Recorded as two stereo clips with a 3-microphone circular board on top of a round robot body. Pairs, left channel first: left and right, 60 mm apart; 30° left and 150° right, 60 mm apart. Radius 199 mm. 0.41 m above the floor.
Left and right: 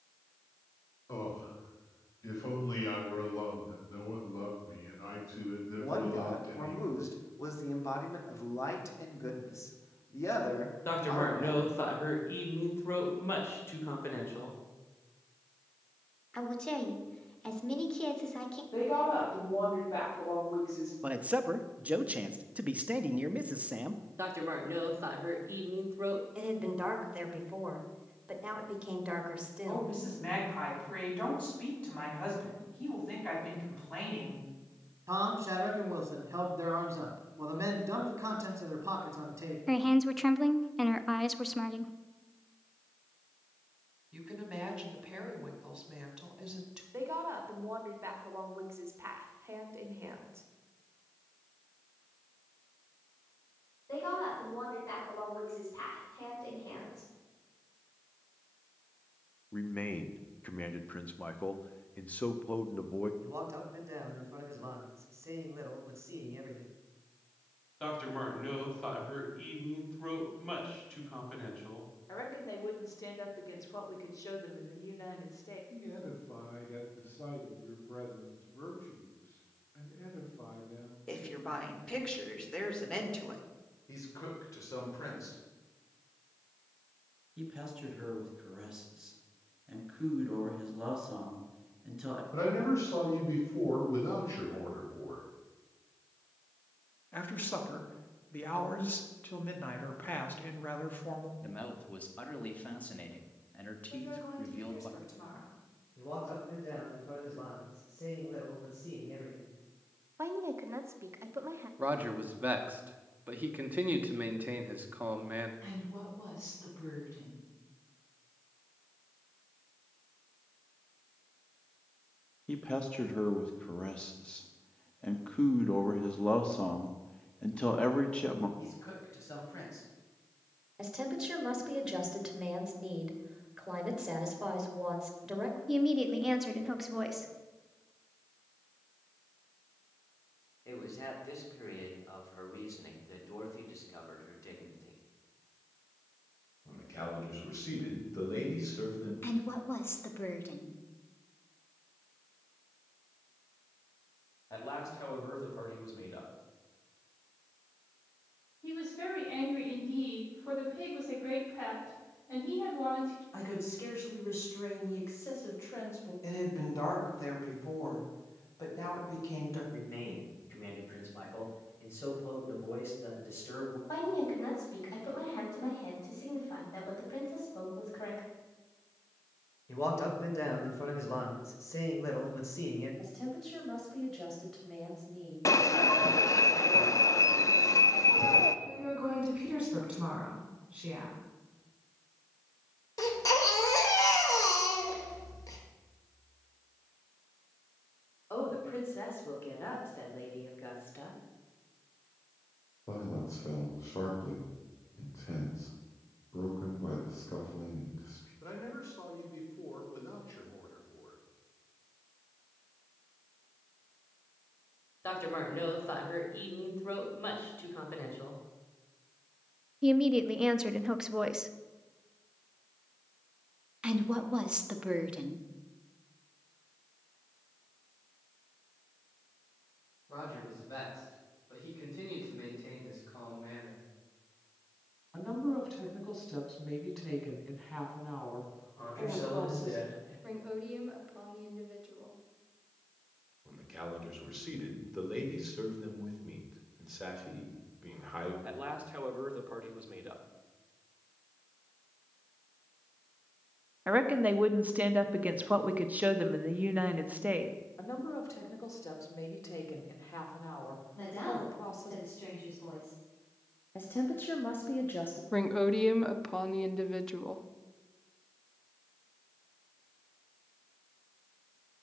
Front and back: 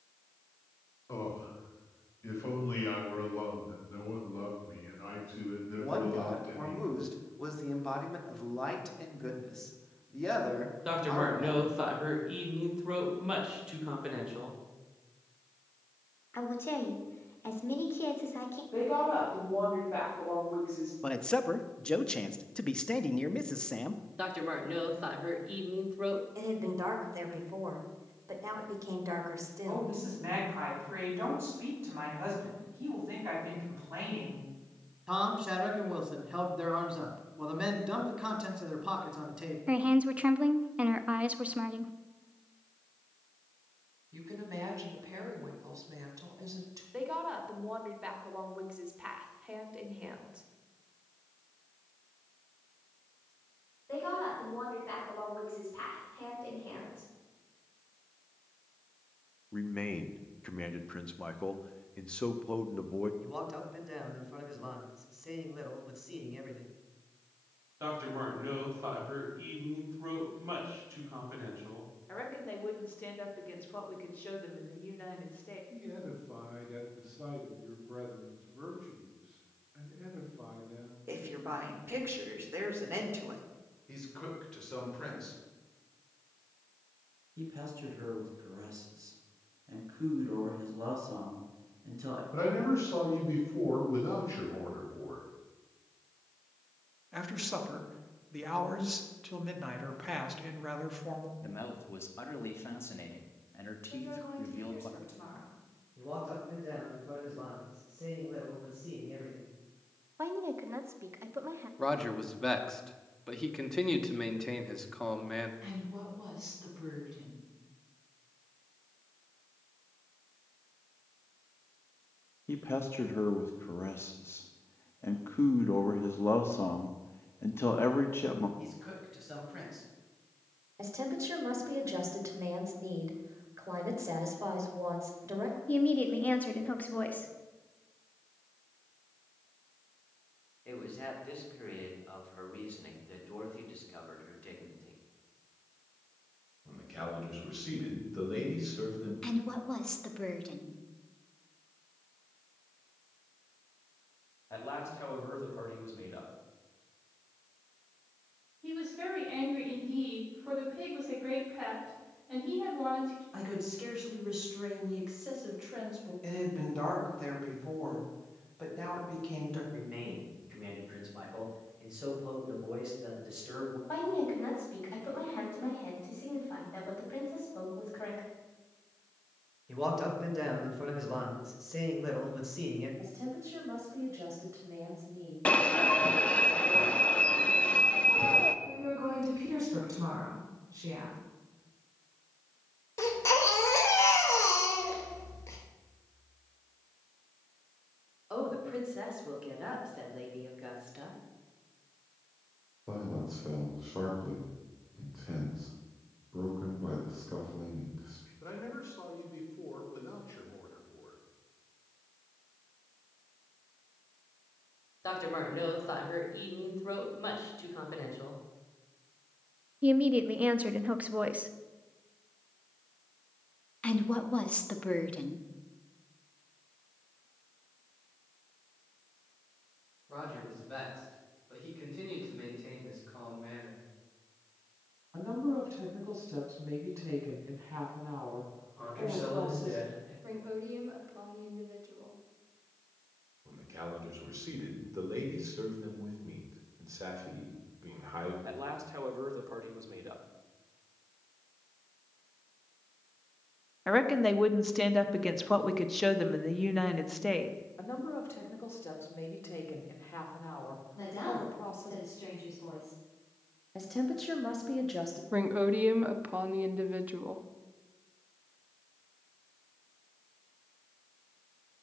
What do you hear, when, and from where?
1.1 s a man speaking: 60° left, 1.9 m; by 6.8 s 90° left, 4.5 m
5.8 s a man speaking: 110° left, 1.9 m
10.8 s a man speaking: 135° left, 1.9 m
16.3 s a woman speaking: 25° left, 1.6 m
18.7 s a woman speaking: 90° left, 3.5 m
21.0 s a man speaking: 40° right, 0.9 m
24.2 s a man speaking: 90° right, 1.6 m
26.4 s a woman speaking: 160° right, 1.9 m
29.7 s a woman speaking: 160° left, 4.5 m
35.1 s a man speaking: 70° right, 2 m
39.7 s a woman speaking: straight behind, 0.7 m
44.1 s a woman speaking: 170° right, 2.5 m
46.9 s a woman speaking: 85° right, 1.7 m
53.9 s a woman speaking: 85° left, 4.5 m
59.5 s a man speaking: 75° left, 0.9 m
63.2 s a man speaking: 70° right, 1.9 m
67.8 s a man speaking: 165° left, 3 m
72.1 s a woman speaking: 90° left, 2 m
75.7 s a man speaking: 135° left, 2 m
81.1 s a woman speaking: 165° left, 1.9 m
83.9 s a man speaking: 105° left, 3 m
87.4 s a man speaking: 175° right, 3 m
92.3 s a man speaking: 60° left, 3.5 m
97.1 s a man speaking: 125° left, 1.4 m
101.4 s a man speaking: 35° left, 1.4 m
103.9 s a woman speaking: 80° left, 3 m
106.0 s a man speaking: 135° left, 2.5 m
110.2 s a woman speaking: 120° right, 1.1 m
111.8 s a man speaking: 50° right, 1.1 m
115.6 s a woman speaking: 130° left, 5 m
122.5 s a man speaking: 30° left, 0.9 m
128.6 s a man speaking: 120° left, 3.5 m
130.8 s a woman speaking: 170° right, 2.5 m
135.7 s a woman speaking: 5° right, 1.4 m
140.7 s a man speaking: 95° left, 2.5 m
146.7 s a man speaking: 120° left, 3.5 m
149.2 s a woman speaking: 105° left, 1.4 m
154.5 s a man speaking: 75° left, 2.5 m
158.6 s a woman speaking: 125° left, 4.5 m
163.3 s a woman speaking: 130° left, 3.5 m
166.2 s a woman speaking: 105° left, 3.5 m
169.7 s a man speaking: 135° left, 4 m
173.9 s a woman speaking: 90° left, 4.5 m
179.7 s a man speaking: 125° left, 2.5 m
183.0 s a woman speaking: 175° left, 3.5 m
185.4 s an alarm: 95° left, 0.6 m
188.7 s a woman speaking: 165° right, 2.5 m
193.0 s a baby crying: 70° left, 1.5 m
198.3 s a woman speaking: 135° left, 2.5 m
202.9 s a man speaking: 120° left, 1.9 m
208.4 s a man speaking: 65° left, 2.5 m
215.0 s a man speaking: 45° left, 2 m
219.8 s a woman speaking: 155° right, 0.8 m
223.8 s a woman speaking: 25° right, 1.0 m
230.1 s a man speaking: 105° left, 4.5 m
235.1 s a woman speaking: 170° left, 5 m
238.8 s a man speaking: 110° left, 3.5 m
240.2 s a woman speaking: 175° right, 2.5 m
243.4 s a man speaking: straight behind, 2.5 m
248.4 s a man speaking: 155° right, 1.6 m
253.9 s a woman speaking: 55° right, 0.9 m
257.8 s a woman speaking: 70° left, 1.9 m
260.9 s a woman speaking: 45° left, 2.5 m
263.8 s a woman speaking: 115° left, 1.2 m
265.3 s a woman speaking: 165° left, 0.8 m